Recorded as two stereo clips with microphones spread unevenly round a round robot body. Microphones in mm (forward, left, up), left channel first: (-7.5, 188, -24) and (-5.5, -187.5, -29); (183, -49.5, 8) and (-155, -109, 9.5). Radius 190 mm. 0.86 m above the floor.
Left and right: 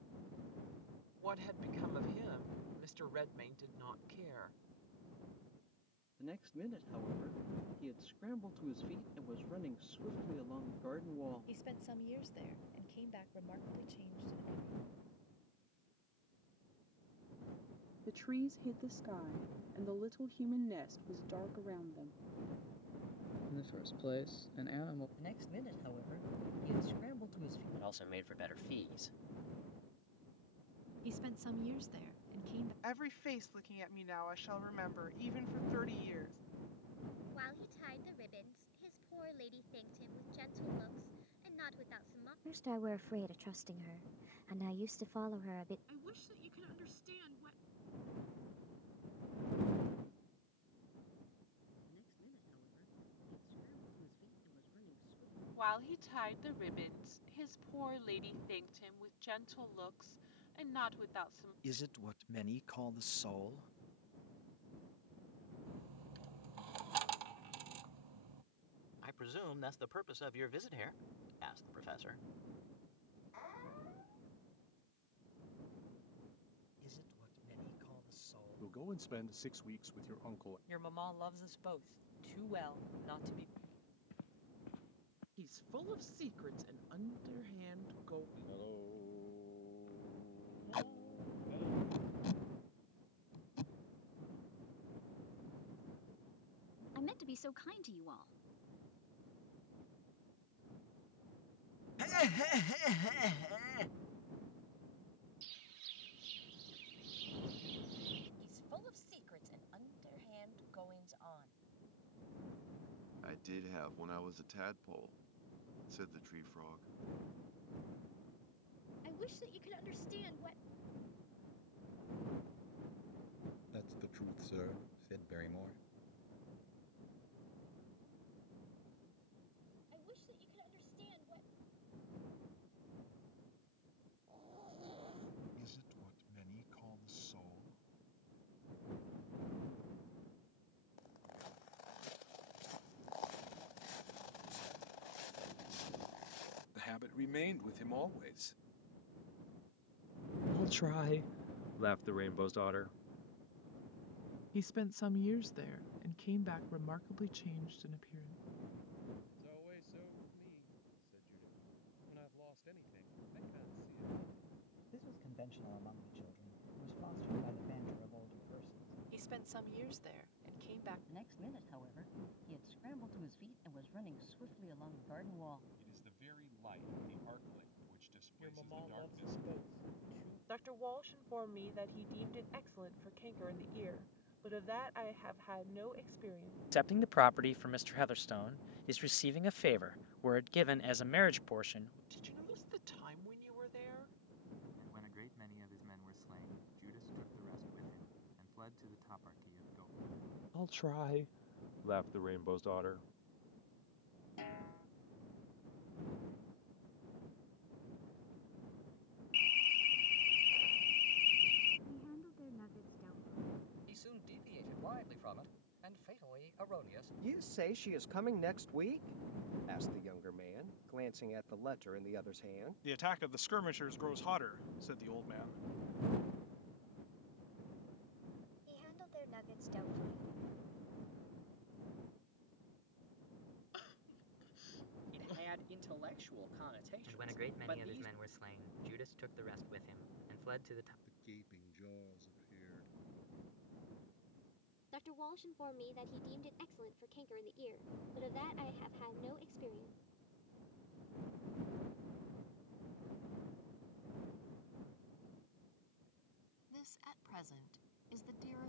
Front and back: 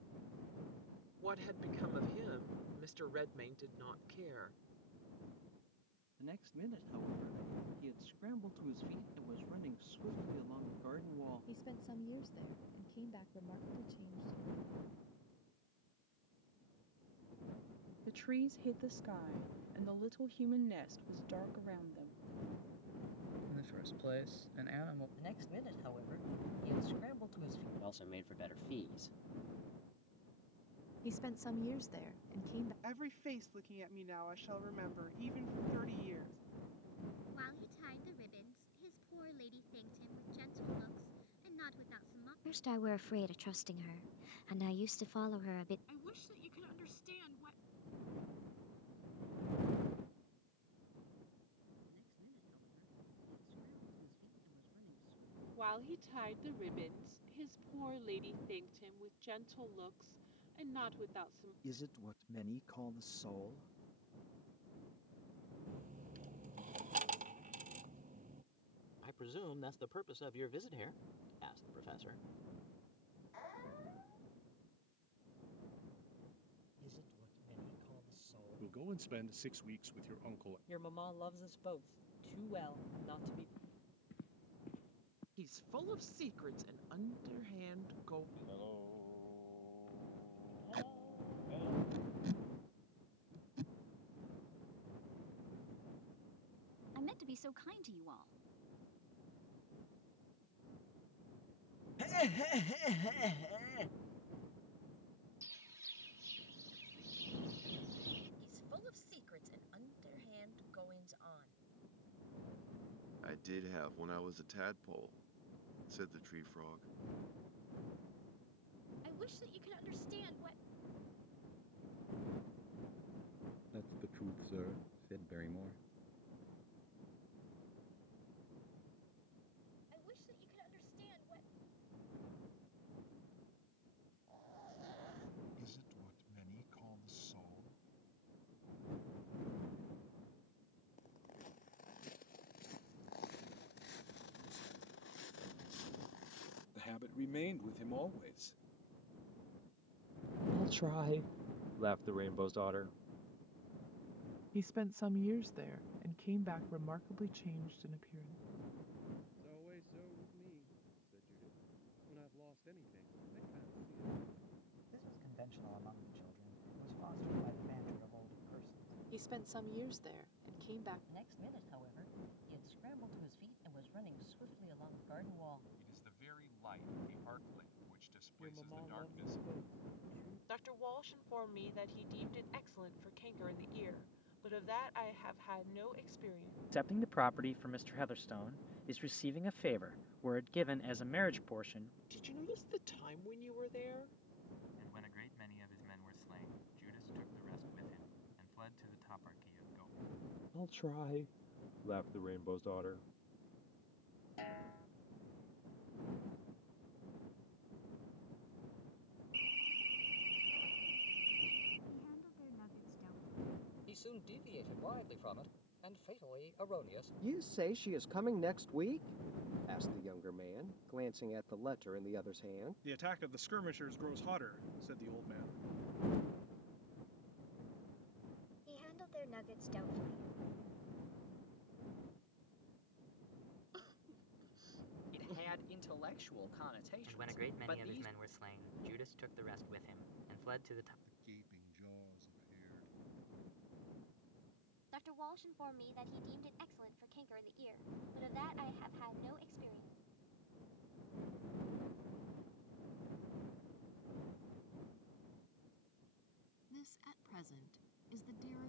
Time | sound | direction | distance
1.2 | a woman speaking | 120° right | ?
6.2 | a woman speaking | 175° right | ?
11.5 | a woman speaking | 90° left | ?
18.1 | a woman speaking | 170° right | ?
23.5 | a man speaking | 170° left | ?
25.2 | a woman speaking | 25° left | ?
27.8 | a man speaking | 85° left | ?
31.0 | a woman speaking | 65° right | ?
32.8 | a woman speaking | 120° left | ?
37.3 | a woman speaking | 65° left | ?
42.5 | a woman speaking | 10° right | ?
45.9 | a woman speaking | 35° right | ?
51.9 | a woman speaking | 145° left | ?
55.6 | a woman speaking | 120° left | ?
61.6 | a man speaking | 90° left | ?
65.7 | a dropped coin | 105° right | ?
69.0 | a man speaking | 85° left | ?
73.3 | a squeak | 45° left | ?
76.8 | a man speaking | 115° left | ?
78.6 | a man speaking | 160° left | ?
80.7 | a woman speaking | 80° left | ?
83.6 | footsteps | 65° left | ?
85.4 | a woman speaking | 140° right | ?
88.4 | singing | 25° left | ?
90.7 | tape being pulled | 130° left | ?
97.0 | a woman speaking | 145° left | ?
102.0 | laughter | 75° left | ?
105.4 | a bird | 90° right | ?
108.4 | a woman speaking | 115° right | ?
113.2 | a man speaking | 125° right | ?
119.0 | a woman speaking | 155° left | ?
123.7 | a man speaking | 105° left | ?
129.9 | a woman speaking | 165° right | ?
134.3 | a zipper | 165° right | ?
135.6 | a man speaking | 50° left | ?
141.0 | footsteps | 85° left | ?
146.8 | a man speaking | 80° left | ?
150.5 | a man speaking | 125° left | ?
154.5 | a woman speaking | 110° left | ?
159.3 | a woman speaking | 105° left | ?
164.9 | a man speaking | 160° left | ?
169.1 | a woman speaking | 90° right | ?
171.1 | a woman speaking | 175° left | ?
175.8 | a man speaking | 20° right | ?
178.4 | a woman speaking | 95° left | ?
180.5 | a woman speaking | 5° right | ?
186.7 | a man speaking | 95° left | ?
192.1 | a woman speaking | 55° right | ?
194.8 | a man speaking | 10° right | ?
200.5 | a man speaking | 80° left | ?
204.4 | a snare drum | 45° left | ?
209.3 | an alarm | 110° left | ?
211.9 | a woman speaking | 5° left | ?
213.9 | a man speaking | 65° right | ?
217.2 | a man speaking | 95° right | ?
222.8 | a man speaking | 130° left | ?
228.7 | a woman speaking | 75° right | ?
233.7 | crying | 110° left | ?
235.1 | a man speaking | 30° right | ?
237.1 | a man speaking | 140° right | ?
241.1 | a man speaking | 150° left | ?
244.9 | a woman speaking | 160° left | ?
256.7 | a woman speaking | 75° left | ?